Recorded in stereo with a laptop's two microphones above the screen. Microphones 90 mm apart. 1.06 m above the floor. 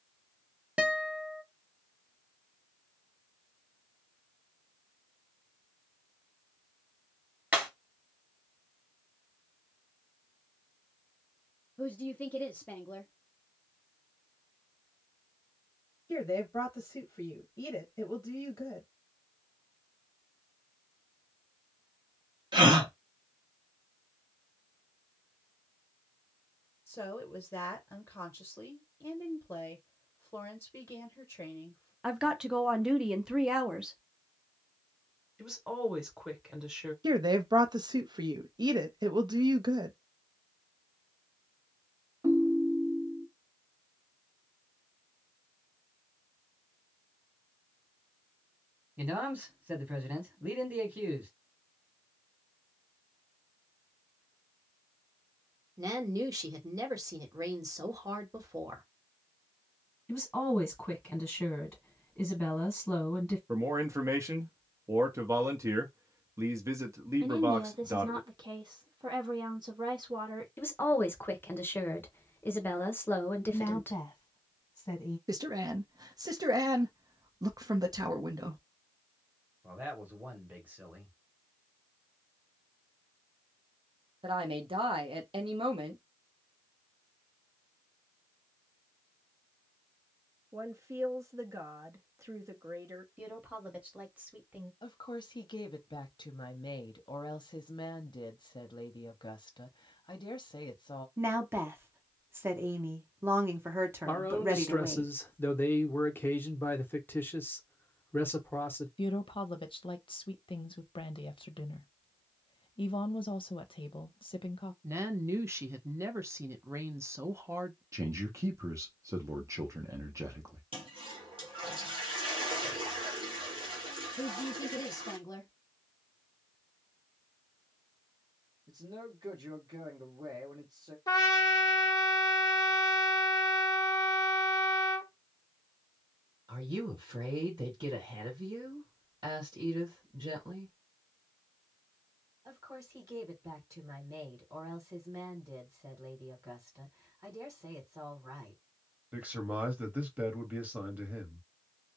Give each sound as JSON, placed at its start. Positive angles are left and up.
{"t": 0.8, "sound": "a guitar", "side_deg": -15, "distance_m": 0.6}
{"t": 7.5, "sound": "breaking glass", "side_deg": -20, "distance_m": 1.5}
{"t": 11.8, "sound": "a woman speaking", "side_deg": 15, "distance_m": 0.6}
{"t": 16.1, "sound": "a woman speaking", "side_deg": 30, "distance_m": 0.8}
{"t": 22.5, "sound": "a gasp", "side_deg": -60, "distance_m": 0.8}
{"t": 26.9, "sound": "a woman speaking", "side_deg": 30, "distance_m": 0.9}
{"t": 32.0, "sound": "a woman speaking", "side_deg": -5, "distance_m": 0.6}
{"t": 35.4, "sound": "a woman speaking", "side_deg": -5, "distance_m": 0.9}
{"t": 37.0, "sound": "a woman speaking", "side_deg": -50, "distance_m": 0.6}
{"t": 42.2, "sound": "a ringtone", "side_deg": -40, "distance_m": 0.7}
{"t": 49.0, "sound": "a man speaking", "side_deg": -20, "distance_m": 1.3}
{"t": 55.8, "sound": "a woman speaking", "side_deg": -40, "distance_m": 1.1}
{"t": 60.1, "sound": "a woman speaking", "side_deg": 10, "distance_m": 1.2}
{"t": 63.5, "sound": "a man speaking", "side_deg": -30, "distance_m": 0.8}
{"t": 67.2, "sound": "a woman speaking", "side_deg": -55, "distance_m": 0.9}
{"t": 70.6, "sound": "a woman speaking", "side_deg": 25, "distance_m": 0.6}
{"t": 73.5, "sound": "a woman speaking", "side_deg": 40, "distance_m": 1.1}
{"t": 75.3, "sound": "a man speaking", "side_deg": -45, "distance_m": 0.6}
{"t": 79.6, "sound": "a man speaking", "side_deg": -15, "distance_m": 1.0}
{"t": 84.2, "sound": "a woman speaking", "side_deg": -70, "distance_m": 0.8}
{"t": 90.5, "sound": "a woman speaking", "side_deg": -35, "distance_m": 0.7}
{"t": 93.2, "sound": "a woman speaking", "side_deg": -15, "distance_m": 1.2}
{"t": 94.8, "sound": "a woman speaking", "side_deg": 55, "distance_m": 0.7}
{"t": 101.2, "sound": "a woman speaking", "side_deg": -25, "distance_m": 0.7}
{"t": 104.0, "sound": "a man speaking", "side_deg": 25, "distance_m": 0.8}
{"t": 109.0, "sound": "a woman speaking", "side_deg": 70, "distance_m": 0.5}
{"t": 114.8, "sound": "a woman speaking", "side_deg": -30, "distance_m": 0.5}
{"t": 117.9, "sound": "a man speaking", "side_deg": -35, "distance_m": 0.5}
{"t": 120.7, "sound": "a toilet flushing", "side_deg": -70, "distance_m": 1.0}
{"t": 124.2, "sound": "a woman speaking", "side_deg": 40, "distance_m": 0.9}
{"t": 128.7, "sound": "a man speaking", "side_deg": -45, "distance_m": 1.1}
{"t": 131.1, "sound": "a trumpet", "side_deg": 40, "distance_m": 0.7}
{"t": 136.5, "sound": "a woman speaking", "side_deg": -60, "distance_m": 1.3}
{"t": 142.4, "sound": "a woman speaking", "side_deg": -35, "distance_m": 1.3}
{"t": 149.1, "sound": "a man speaking", "side_deg": -20, "distance_m": 1.1}